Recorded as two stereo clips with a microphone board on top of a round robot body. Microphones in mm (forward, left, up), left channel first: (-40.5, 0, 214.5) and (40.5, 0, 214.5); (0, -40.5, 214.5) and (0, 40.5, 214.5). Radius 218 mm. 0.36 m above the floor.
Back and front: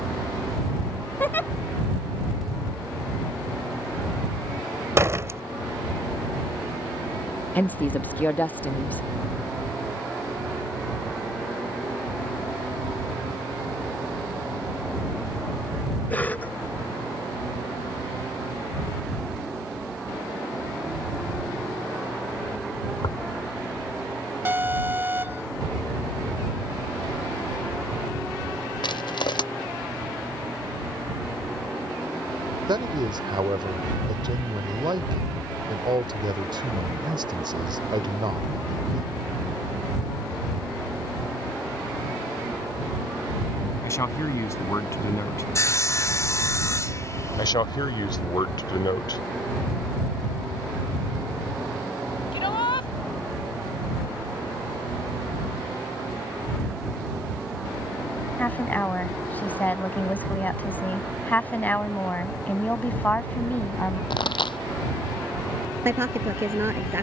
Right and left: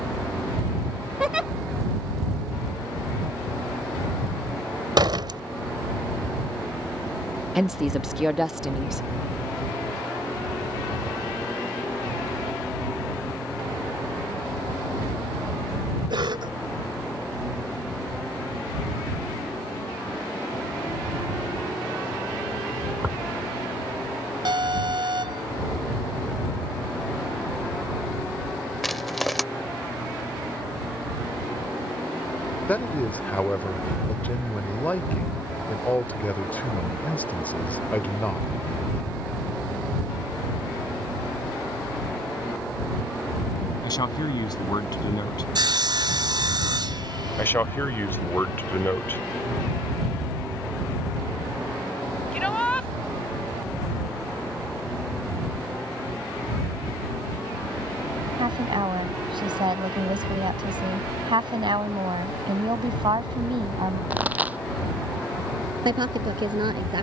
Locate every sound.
1.2 s a giggle: 155° left
5.0 s a door slam: 60° left
7.5 s a woman speaking: 165° left
16.1 s a cough: 110° left
23.0 s tearing paper: 160° left
24.4 s an alarm: 65° left
28.8 s crushing: straight behind
32.7 s a man speaking: 20° right
43.8 s a man speaking: 125° right
45.5 s sawing: 125° left
47.4 s a man speaking: 150° right
52.3 s a shout: 165° right
58.4 s a woman speaking: 110° left
64.1 s a pop: 165° left
65.8 s a woman speaking: 60° left